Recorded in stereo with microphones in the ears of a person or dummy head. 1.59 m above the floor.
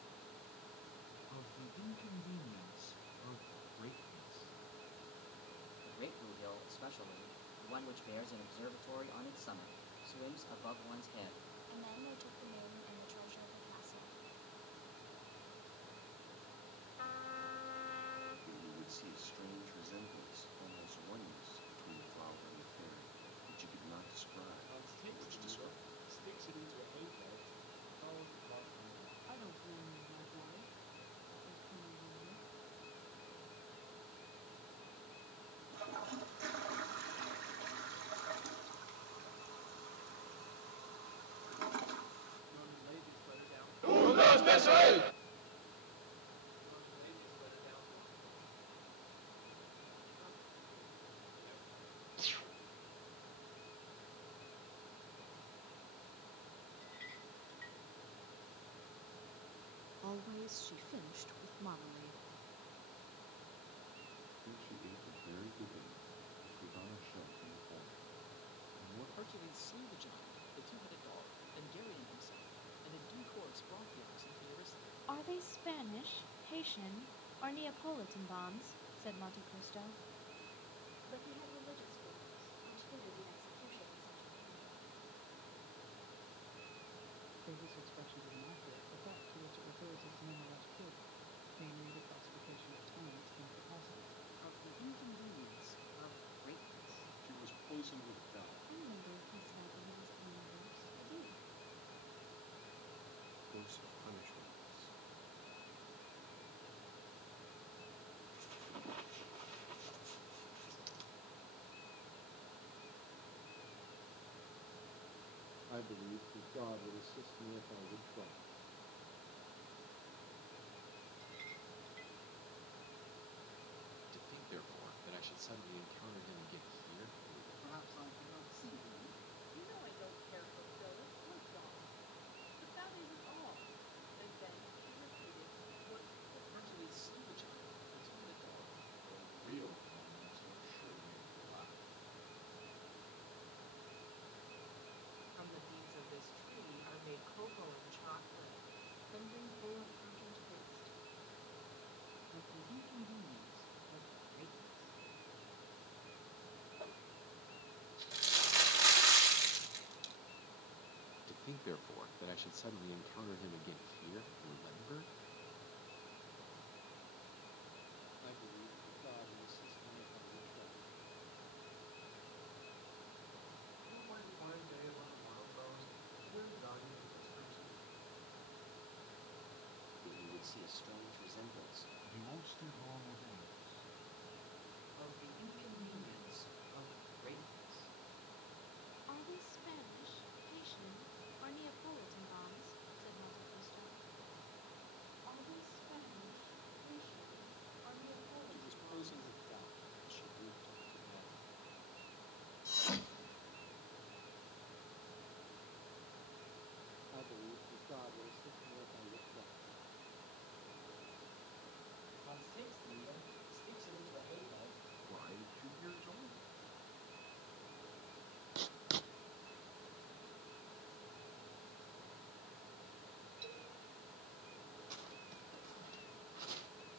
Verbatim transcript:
Of the inconvenience of greatness. The Great Blue Hill, especially, the one which bears an observatory on its summit, swims above one's head. And then they took the moon and the treasure of the castle. Here you would see a strange resemblance, almost oneness, between the flower and the fairy, which you could not describe. Hans takes which the needle, sticks it into a haystack, and follows the path home. I don't blame you, my boy, said Colonel Winwood. Ronan laid his letter down. Who goes this way? Ronan laid his letter down. Always she finished with marmalade. Here she ate a very good egg, which was on a shelf in the corner. And what? Hercules slew the giant, the two-headed dog, then Geryon himself, and in due course brought the oxen to Eurystheus. Are they Spanish, Haitian, or Neapolitan bonds? Said Monte Cristo. But he had religious scruples, which hindered the execution of such a plan. Though this expression is inaccurate, the fact to which it refers is nonetheless true, namely the classification of talents and capacities. Of the inconvenience of greatness. She was poisoned with doubt. I remember a piece about the ladies at Wilmenhurst. I do. Course of punishments. I believed that God would assist me if I would try. To think, therefore, that I should suddenly encounter him again here would... Perhaps I could not see him. You know I don't care for Phyllis or John. But that isn't all. And then she repeated what had Hercules slew the giant, the two-headed dog. The real comments are sure to make you laugh. From the beams of this tree are made cocoa and chocolate, something full of virgin taste. Of the inconvenience of greatness. To think, therefore, that I should suddenly encounter him again here in Lemberg? I believed that God would assist me if I would try. You'll find a quiet day among the wildflowers a very valuable vesper too. Here you would see a strange resemblance. But he won't stay long with any of us. Of the inconvenience of greatness. Are they Spanish, Haitian, or Neapolitan bonds? Said Monte Cristo. Are they Spanish, Haitian, or Neapolitan bonds? She was poisoned with doubt as she drooped up to bed. I believed that God would assist me if I would try. Hans takes the needle, sticks it into a haystack. Try two years old.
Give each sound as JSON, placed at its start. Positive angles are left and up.
{"t": 1.3, "sound": "a woman speaking", "side_deg": 85, "distance_m": 1.4}
{"t": 5.8, "sound": "a man speaking", "side_deg": 30, "distance_m": 1.8}
{"t": 11.7, "sound": "a woman speaking", "side_deg": -75, "distance_m": 0.7}
{"t": 17.0, "sound": "a trumpet", "side_deg": 50, "distance_m": 3.0}
{"t": 18.5, "sound": "a man speaking", "side_deg": -65, "distance_m": 2.0}
{"t": 24.7, "sound": "a man speaking", "side_deg": -40, "distance_m": 1.9}
{"t": 29.3, "sound": "a woman speaking", "side_deg": -15, "distance_m": 1.3}
{"t": 35.7, "sound": "a toilet flushing", "side_deg": -65, "distance_m": 0.8}
{"t": 42.5, "sound": "a man speaking", "side_deg": -65, "distance_m": 0.7}
{"t": 43.8, "sound": "a shout", "side_deg": -60, "distance_m": 0.8}
{"t": 46.6, "sound": "a man speaking", "side_deg": -20, "distance_m": 7.5}
{"t": 52.2, "sound": "a gunshot", "side_deg": -35, "distance_m": 4.5}
{"t": 56.8, "sound": "a clink", "side_deg": 15, "distance_m": 2.5}
{"t": 60.0, "sound": "a woman speaking", "side_deg": -60, "distance_m": 0.6}
{"t": 64.5, "sound": "a man speaking", "side_deg": -40, "distance_m": 1.1}
{"t": 69.2, "sound": "a man speaking", "side_deg": 40, "distance_m": 0.6}
{"t": 75.1, "sound": "a woman speaking", "side_deg": 15, "distance_m": 1.1}
{"t": 81.1, "sound": "a woman speaking", "side_deg": -10, "distance_m": 5.0}
{"t": 87.5, "sound": "a man speaking", "side_deg": -35, "distance_m": 0.8}
{"t": 94.4, "sound": "a woman speaking", "side_deg": 70, "distance_m": 0.6}
{"t": 97.2, "sound": "a man speaking", "side_deg": 10, "distance_m": 3.5}
{"t": 98.7, "sound": "a woman speaking", "side_deg": -55, "distance_m": 1.3}
{"t": 103.5, "sound": "a man speaking", "side_deg": -65, "distance_m": 0.6}
{"t": 108.3, "sound": "a squeak", "side_deg": -40, "distance_m": 1.6}
{"t": 110.9, "sound": "a finger snap", "side_deg": -35, "distance_m": 3.5}
{"t": 115.7, "sound": "a man speaking", "side_deg": -15, "distance_m": 1.4}
{"t": 121.2, "sound": "a clink", "side_deg": -50, "distance_m": 2.5}
{"t": 124.1, "sound": "a man speaking", "side_deg": -20, "distance_m": 1.7}
{"t": 127.6, "sound": "a man speaking", "side_deg": 10, "distance_m": 4.0}
{"t": 129.5, "sound": "a woman speaking", "side_deg": 20, "distance_m": 2.5}
{"t": 136.5, "sound": "a man speaking", "side_deg": -25, "distance_m": 5.0}
{"t": 139.0, "sound": "a man speaking", "side_deg": -50, "distance_m": 8.5}
{"t": 145.4, "sound": "a woman speaking", "side_deg": -85, "distance_m": 4.0}
{"t": 149.1, "sound": "a woman speaking", "side_deg": -5, "distance_m": 3.0}
{"t": 152.3, "sound": "a woman speaking", "side_deg": -35, "distance_m": 1.6}
{"t": 156.8, "sound": "crumpling", "side_deg": -20, "distance_m": 6.0}
{"t": 161.3, "sound": "a man speaking", "side_deg": 20, "distance_m": 0.6}
{"t": 168.2, "sound": "a man speaking", "side_deg": 50, "distance_m": 1.3}
{"t": 173.9, "sound": "a man speaking", "side_deg": -65, "distance_m": 7.5}
{"t": 180.0, "sound": "a man speaking", "side_deg": -25, "distance_m": 2.5}
{"t": 182.1, "sound": "a man speaking", "side_deg": 0, "distance_m": 1.1}
{"t": 185.0, "sound": "a woman speaking", "side_deg": -55, "distance_m": 6.0}
{"t": 189.1, "sound": "a woman speaking", "side_deg": 65, "distance_m": 1.0}
{"t": 195.3, "sound": "a woman speaking", "side_deg": -55, "distance_m": 4.0}
{"t": 198.5, "sound": "a man speaking", "side_deg": 40, "distance_m": 2.0}
{"t": 202.7, "sound": "a thud", "side_deg": 15, "distance_m": 1.3}
{"t": 207.1, "sound": "a man speaking", "side_deg": -15, "distance_m": 0.7}
{"t": 212.2, "sound": "a man speaking", "side_deg": -25, "distance_m": 9.0}
{"t": 215.1, "sound": "a man speaking", "side_deg": -20, "distance_m": 1.9}
{"t": 218.6, "sound": "writing", "side_deg": -70, "distance_m": 0.5}
{"t": 223.4, "sound": "a man speaking", "side_deg": -35, "distance_m": 9.5}
{"t": 224.9, "sound": "footsteps", "side_deg": -45, "distance_m": 5.5}